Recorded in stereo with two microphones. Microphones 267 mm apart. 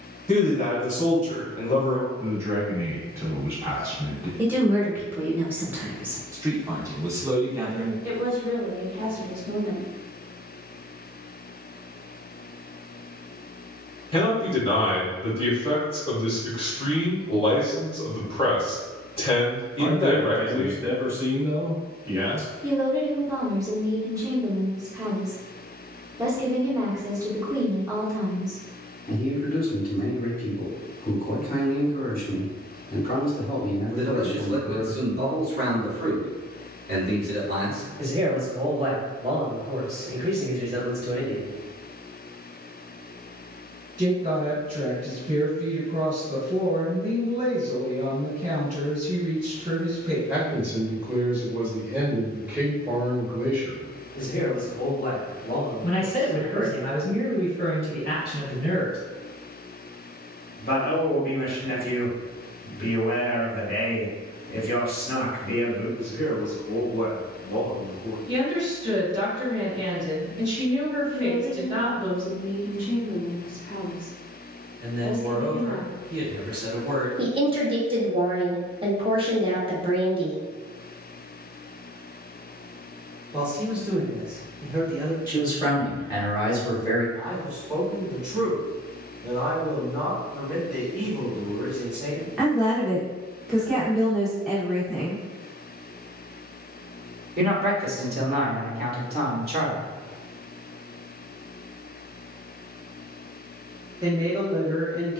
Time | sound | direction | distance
0.3 | a man speaking | 30° left (ahead or behind) | 1.3 m
2.2 | a man speaking | 10° right (ahead or behind) | 1.0 m
4.4 | a woman speaking | 10° right (ahead or behind) | 0.9 m
6.3 | a man speaking | 10° right (ahead or behind) | 0.8 m
8.0 | a woman speaking | 15° right (ahead or behind) | 1.7 m
14.1 | a man speaking | 20° left (ahead or behind) | 1.3 m
19.8 | a man speaking | 10° right (ahead or behind) | 1.0 m
22.6 | a woman speaking | 15° right (ahead or behind) | 0.9 m
29.1 | a man speaking | 35° left (ahead or behind) | 1.2 m
33.9 | a man speaking | 35° right (ahead or behind) | 1.6 m
38.0 | a man speaking | 25° right (ahead or behind) | 1.5 m
44.0 | a woman speaking | 25° right (ahead or behind) | 1.8 m
50.3 | a man speaking | 5° right (ahead or behind) | 1.0 m
54.2 | a man speaking | 30° left (ahead or behind) | 1.0 m
55.8 | a man speaking | 35° left (ahead or behind) | 1.8 m
60.6 | a man speaking | 35° left (ahead or behind) | 1.3 m
66.0 | a man speaking | 45° left (ahead or behind) | 1.1 m
68.3 | a woman speaking | 25° right (ahead or behind) | 1.8 m
71.1 | a woman speaking | 30° left (ahead or behind) | 1.6 m
74.8 | a man speaking | 20° right (ahead or behind) | 1.7 m
77.2 | a woman speaking | 20° right (ahead or behind) | 0.8 m
83.3 | a man speaking | 5° right (ahead or behind) | 1.0 m
85.3 | a man speaking | 15° left (ahead or behind) | 1.4 m
87.1 | a man speaking | centre (ahead or behind) | 1.4 m
92.4 | a woman speaking | centre (ahead or behind) | 0.8 m
97.4 | a man speaking | 35° right (ahead or behind) | 1.1 m
104.0 | a woman speaking | 15° right (ahead or behind) | 1.0 m